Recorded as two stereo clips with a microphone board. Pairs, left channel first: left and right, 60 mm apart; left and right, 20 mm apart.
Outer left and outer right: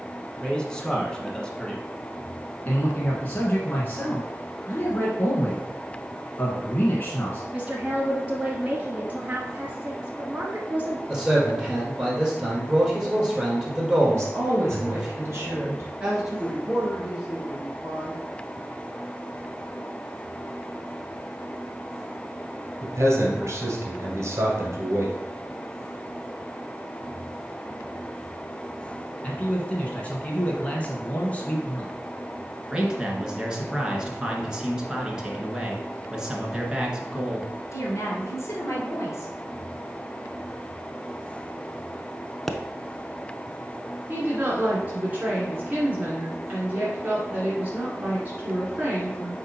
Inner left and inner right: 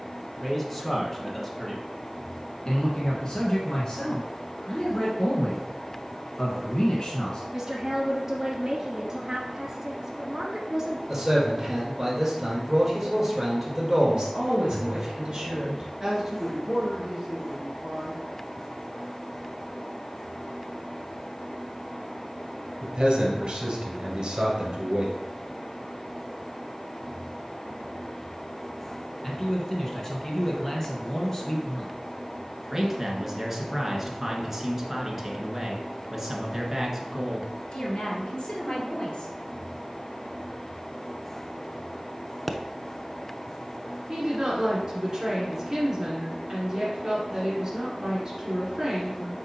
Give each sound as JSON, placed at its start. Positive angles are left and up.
{"t": 0.4, "sound": "a man speaking", "side_deg": 15, "distance_m": 1.3}
{"t": 2.6, "sound": "a man speaking", "side_deg": 30, "distance_m": 1.2}
{"t": 7.5, "sound": "a woman speaking", "side_deg": -25, "distance_m": 1.3}
{"t": 11.1, "sound": "a man speaking", "side_deg": -15, "distance_m": 3.0}
{"t": 14.1, "sound": "a woman speaking", "side_deg": -40, "distance_m": 3.0}
{"t": 16.0, "sound": "a man speaking", "side_deg": -10, "distance_m": 2.5}
{"t": 22.8, "sound": "a man speaking", "side_deg": -50, "distance_m": 1.9}
{"t": 29.2, "sound": "a man speaking", "side_deg": 25, "distance_m": 1.2}
{"t": 32.7, "sound": "a man speaking", "side_deg": -15, "distance_m": 1.5}
{"t": 37.7, "sound": "a woman speaking", "side_deg": 55, "distance_m": 2.0}
{"t": 42.5, "sound": "a pop", "side_deg": 5, "distance_m": 0.7}
{"t": 44.1, "sound": "a woman speaking", "side_deg": -30, "distance_m": 1.8}